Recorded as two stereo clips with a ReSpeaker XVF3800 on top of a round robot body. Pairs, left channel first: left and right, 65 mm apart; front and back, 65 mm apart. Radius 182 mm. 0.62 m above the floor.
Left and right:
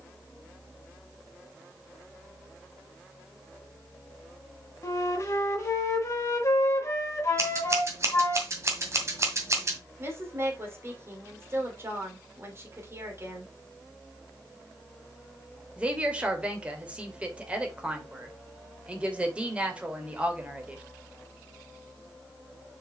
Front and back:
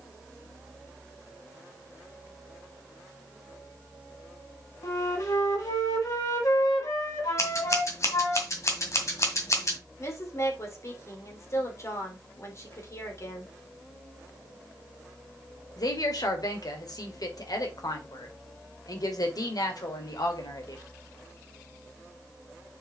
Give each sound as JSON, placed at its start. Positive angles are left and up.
{"t": 4.8, "sound": "a flute", "azimuth_deg": 40, "distance_m": 1.6}
{"t": 7.4, "sound": "scissors", "azimuth_deg": -45, "distance_m": 2.0}
{"t": 10.0, "sound": "a woman speaking", "azimuth_deg": -40, "distance_m": 3.5}
{"t": 15.8, "sound": "a woman speaking", "azimuth_deg": -20, "distance_m": 2.5}